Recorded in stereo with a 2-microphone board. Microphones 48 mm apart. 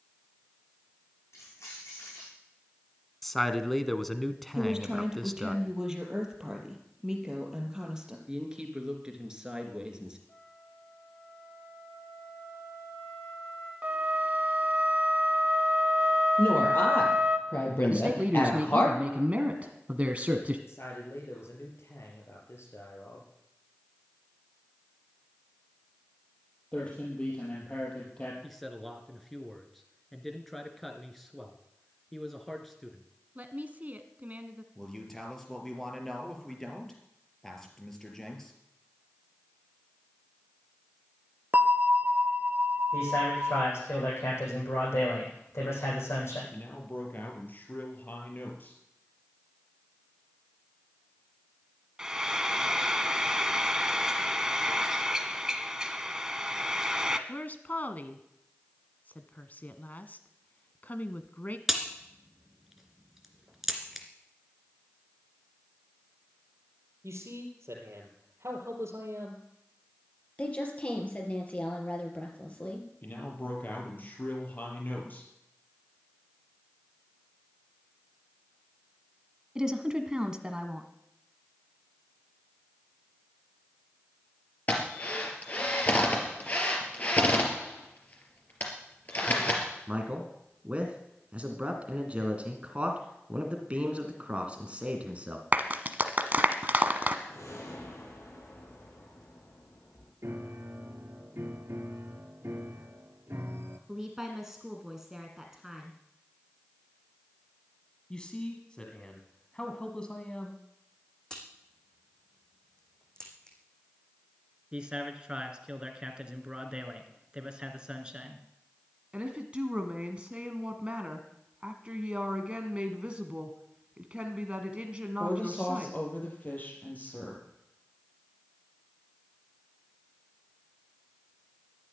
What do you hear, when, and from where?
1.3 s keys jangling: 75° left (ahead or behind), 9.5 m
3.2 s a man speaking: 5° left (ahead or behind), 1.3 m
4.5 s a woman speaking: 10° right (ahead or behind), 4 m
8.3 s a woman speaking: 15° right (ahead or behind), 3.5 m
10.3 s a flute: 40° left (ahead or behind), 8.5 m
13.8 s a flute: 30° right (ahead or behind), 1.3 m
16.4 s a woman speaking: 45° left (ahead or behind), 5 m
17.9 s a man speaking: 25° right (ahead or behind), 1.3 m
20.7 s a man speaking: 65° left (ahead or behind), 4.5 m
26.7 s a man speaking: 25° left (ahead or behind), 5 m
28.4 s a man speaking: 5° left (ahead or behind), 2 m
33.4 s a woman speaking: 35° right (ahead or behind), 1.5 m
34.8 s a man speaking: 10° left (ahead or behind), 4 m
41.5 s a bell: 40° right (ahead or behind), 1.2 m
42.9 s a man speaking: 60° left (ahead or behind), 9 m
46.5 s a man speaking: 40° left (ahead or behind), 3.5 m
52.0 s frying: 15° right (ahead or behind), 1.2 m
57.3 s a woman speaking: 40° left (ahead or behind), 1.3 m
61.7 s a crack: 5° right (ahead or behind), 2.5 m
67.0 s a man speaking: 70° right (ahead or behind), 4 m
70.4 s a woman speaking: 30° left (ahead or behind), 4.5 m
73.0 s a man speaking: 40° left (ahead or behind), 5 m
79.5 s a woman speaking: 15° right (ahead or behind), 1.7 m
84.7 s a drill: 35° left (ahead or behind), 3.5 m
89.9 s a man speaking: 25° right (ahead or behind), 2.5 m
95.5 s a clap: 35° right (ahead or behind), 1.3 m
97.3 s a whoosh: 75° left (ahead or behind), 6 m
100.2 s a piano: 60° right (ahead or behind), 1.4 m
103.9 s a woman speaking: 10° right (ahead or behind), 1.9 m
108.1 s a man speaking: 20° left (ahead or behind), 1.7 m
111.3 s a crack: 15° left (ahead or behind), 4 m
114.7 s a man speaking: 20° right (ahead or behind), 3 m
119.1 s a woman speaking: 25° right (ahead or behind), 1.5 m
125.2 s a woman speaking: 35° left (ahead or behind), 6 m